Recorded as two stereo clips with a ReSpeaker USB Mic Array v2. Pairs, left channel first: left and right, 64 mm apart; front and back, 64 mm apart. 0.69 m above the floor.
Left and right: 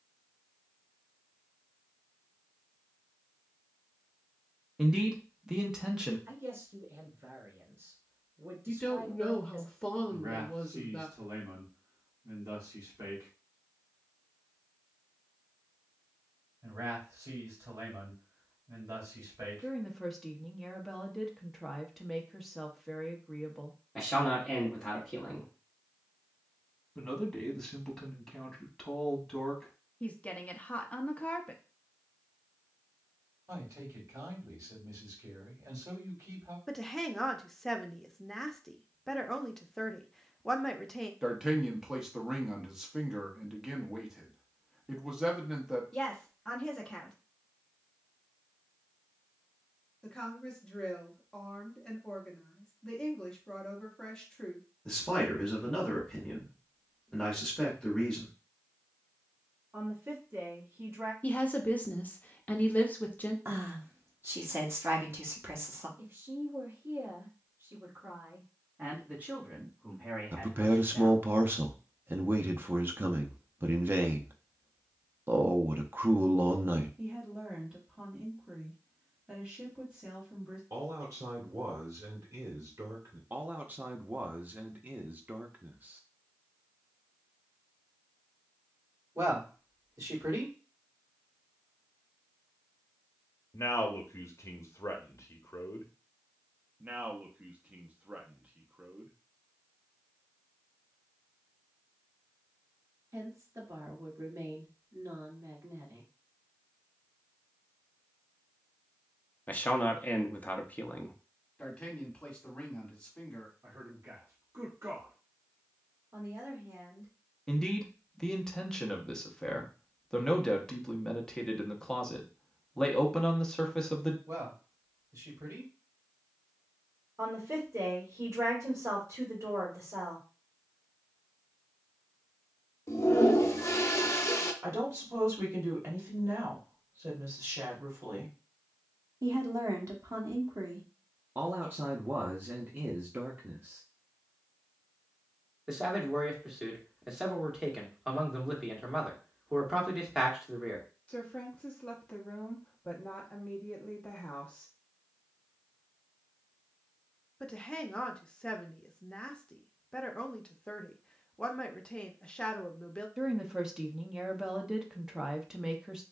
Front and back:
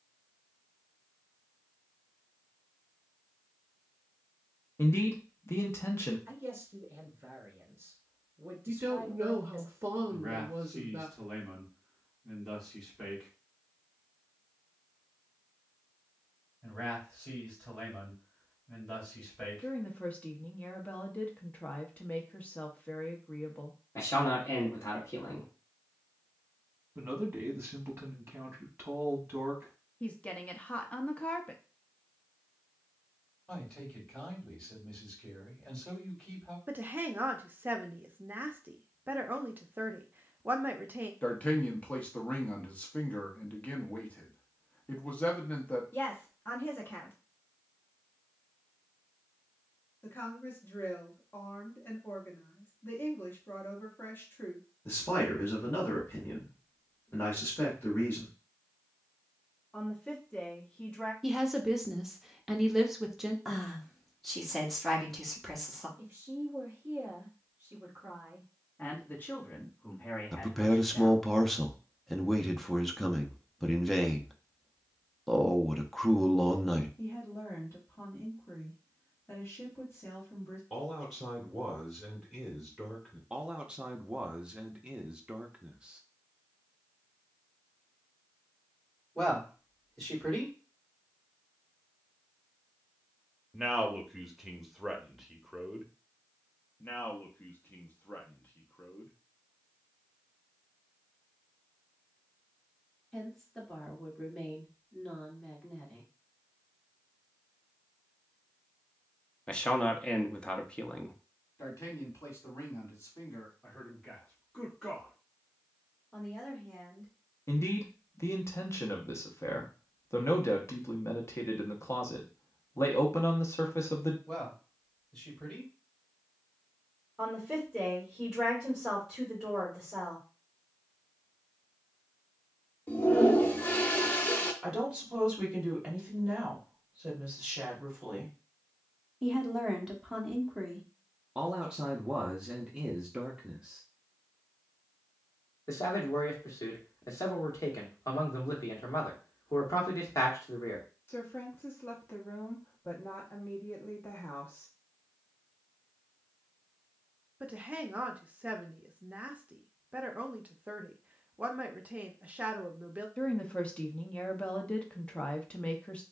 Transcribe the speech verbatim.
Indeed, the intention. I guess to add variance would You describe don't know Earth how as The fond I rat was of seized that. Telamon, and thus he spake. And wrath seized Telamon, and thus he spake. During the first evening, Arabella did contrive to make herself very agreeable. I shall not end without appealing. Another day the simpleton encountered a tall, dark. He's getting it hot on the carpet. "I take it kindly," said Missus Carey, "and so you keep house." But to hang on to seventy is nasty. Better only to thirty. One might retain. D'Artagnan placed the ring on his finger and again waited. It was evident that. Yes, on his account. The Congress drilled, armed, and organized. The English brought over fresh troops. The spider is of another opinion, and I suspect the reason. On the fifth day, he drank. He has a business, and he lives with Gen. Ah, she said, striving to suppress a sob. If she were here, she would cry. And the children, whom Harry had I prepared a small down. parcel, and waited for his coming, but in vain. Oh, what a cruel long night! He had learned, upon inquiry, that a ship would sail from Bristol. All outside was and is darkness. All outside was and is darkness. Well, is she pretty? Now look whose king's threatened, he crowed. Now look whose king's threatened, he crowed. Hence the bar would remain non-magnetic. I shall not end without appealing. D'Artagnan placed the ring on his finger. I heard him gasp, "Good God!" On the other hand. Indeed, the intention of this affair, though no doubt deeply meditated in the closet, lay open on the surface of the. Well, is she pretty? On the fifth day, he dragged himself to the door of the cell. I don't suppose we can do anything now, said Missus Shadd ruefully. He had learned upon inquiry. All outside was and is darkness. The savage warriors pursued, and several were taken, among them Lippy and her mother, who were promptly dispatched to the rear. Sir Francis left the room, but not immediately the house. But to hang on to seventy is nasty. Better only to thirty. One might retain a shadow of nobility. During the first evening, Arabella did contrive to make her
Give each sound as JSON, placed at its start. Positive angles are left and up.
{"t": 4.8, "sound": "a man speaking", "azimuth_deg": -15, "distance_m": 0.7}
{"t": 6.3, "sound": "a man speaking", "azimuth_deg": -130, "distance_m": 1.8}
{"t": 8.7, "sound": "a woman speaking", "azimuth_deg": 165, "distance_m": 0.5}
{"t": 10.1, "sound": "a man speaking", "azimuth_deg": -90, "distance_m": 1.7}
{"t": 16.6, "sound": "a man speaking", "azimuth_deg": -80, "distance_m": 2.5}
{"t": 19.6, "sound": "a woman speaking", "azimuth_deg": 0, "distance_m": 0.7}
{"t": 23.9, "sound": "a man speaking", "azimuth_deg": 10, "distance_m": 1.1}
{"t": 26.9, "sound": "a man speaking", "azimuth_deg": 170, "distance_m": 0.9}
{"t": 30.0, "sound": "a woman speaking", "azimuth_deg": 45, "distance_m": 0.6}
{"t": 33.5, "sound": "a man speaking", "azimuth_deg": -80, "distance_m": 2.0}
{"t": 36.7, "sound": "a woman speaking", "azimuth_deg": 170, "distance_m": 0.5}
{"t": 41.2, "sound": "a man speaking", "azimuth_deg": -20, "distance_m": 0.8}
{"t": 45.9, "sound": "a woman speaking", "azimuth_deg": 10, "distance_m": 1.0}
{"t": 50.0, "sound": "a woman speaking", "azimuth_deg": 20, "distance_m": 1.0}
{"t": 54.9, "sound": "a man speaking", "azimuth_deg": 20, "distance_m": 1.3}
{"t": 59.7, "sound": "a woman speaking", "azimuth_deg": -70, "distance_m": 1.5}
{"t": 61.2, "sound": "a woman speaking", "azimuth_deg": 100, "distance_m": 0.6}
{"t": 63.5, "sound": "a woman speaking", "azimuth_deg": -85, "distance_m": 1.1}
{"t": 66.0, "sound": "a woman speaking", "azimuth_deg": -125, "distance_m": 1.9}
{"t": 68.8, "sound": "a man speaking", "azimuth_deg": -50, "distance_m": 1.4}
{"t": 70.3, "sound": "a man speaking", "azimuth_deg": -85, "distance_m": 0.5}
{"t": 77.0, "sound": "a woman speaking", "azimuth_deg": -25, "distance_m": 1.7}
{"t": 80.7, "sound": "a man speaking", "azimuth_deg": -90, "distance_m": 2.0}
{"t": 83.3, "sound": "a man speaking", "azimuth_deg": -120, "distance_m": 0.6}
{"t": 89.2, "sound": "a man speaking", "azimuth_deg": -85, "distance_m": 2.5}
{"t": 93.5, "sound": "a man speaking", "azimuth_deg": 95, "distance_m": 0.8}
{"t": 96.8, "sound": "a man speaking", "azimuth_deg": -40, "distance_m": 0.7}
{"t": 103.1, "sound": "a woman speaking", "azimuth_deg": -85, "distance_m": 1.6}
{"t": 109.5, "sound": "a man speaking", "azimuth_deg": 60, "distance_m": 0.5}
{"t": 111.6, "sound": "a man speaking", "azimuth_deg": 20, "distance_m": 1.5}
{"t": 113.6, "sound": "a man speaking", "azimuth_deg": -85, "distance_m": 1.5}
{"t": 116.1, "sound": "a woman speaking", "azimuth_deg": -95, "distance_m": 1.8}
{"t": 117.5, "sound": "a man speaking", "azimuth_deg": 10, "distance_m": 0.8}
{"t": 124.3, "sound": "a man speaking", "azimuth_deg": -80, "distance_m": 2.5}
{"t": 127.2, "sound": "a woman speaking", "azimuth_deg": -100, "distance_m": 1.8}
{"t": 132.9, "sound": "a toilet flushing", "azimuth_deg": 60, "distance_m": 0.7}
{"t": 134.6, "sound": "a woman speaking", "azimuth_deg": -110, "distance_m": 1.6}
{"t": 139.2, "sound": "a woman speaking", "azimuth_deg": -100, "distance_m": 1.1}
{"t": 141.3, "sound": "a man speaking", "azimuth_deg": -115, "distance_m": 0.6}
{"t": 145.7, "sound": "a man speaking", "azimuth_deg": -10, "distance_m": 1.2}
{"t": 151.1, "sound": "a woman speaking", "azimuth_deg": 30, "distance_m": 0.8}
{"t": 157.4, "sound": "a woman speaking", "azimuth_deg": 145, "distance_m": 0.5}
{"t": 163.2, "sound": "a woman speaking", "azimuth_deg": -30, "distance_m": 0.6}